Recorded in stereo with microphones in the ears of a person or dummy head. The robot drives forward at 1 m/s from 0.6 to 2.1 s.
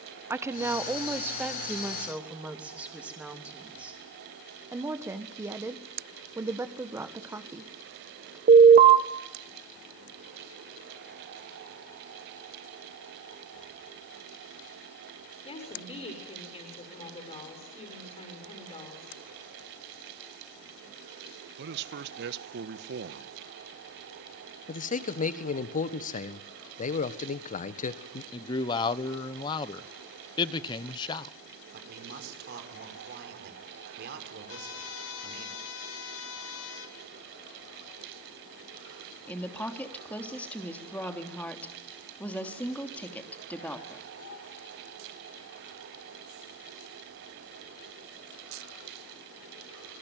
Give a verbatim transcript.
I can now almost fancy myself amongst the Swiss mountains. And Morten, he added, when the butler brought the coffee. Yes, indeed, answered Commander Gauss, even turning Pentados. Let us first ask for reform. For the sake of making an important sale, they were often inclined to... It grew louder and louder. It became a shout. But we must talk more quietly. We ought to have whispered. In the pocket closest to his throbbing heart was a single ticket to Belfer.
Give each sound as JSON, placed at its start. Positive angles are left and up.
{"t": 0.3, "sound": "a woman speaking", "side_deg": -15, "distance_m": 1.2}
{"t": 4.7, "sound": "a woman speaking", "side_deg": -15, "distance_m": 1.4}
{"t": 8.5, "sound": "an alarm", "side_deg": -45, "distance_m": 2.5}
{"t": 15.4, "sound": "a woman speaking", "side_deg": 30, "distance_m": 6.0}
{"t": 21.6, "sound": "a man speaking", "side_deg": -60, "distance_m": 1.5}
{"t": 24.7, "sound": "a man speaking", "side_deg": 40, "distance_m": 1.5}
{"t": 28.3, "sound": "a man speaking", "side_deg": 25, "distance_m": 1.1}
{"t": 31.7, "sound": "a man speaking", "side_deg": -55, "distance_m": 5.5}
{"t": 34.5, "sound": "a trumpet", "side_deg": 75, "distance_m": 3.5}
{"t": 39.3, "sound": "a woman speaking", "side_deg": 5, "distance_m": 3.0}
{"t": 44.1, "sound": "a child speaking", "side_deg": 80, "distance_m": 8.5}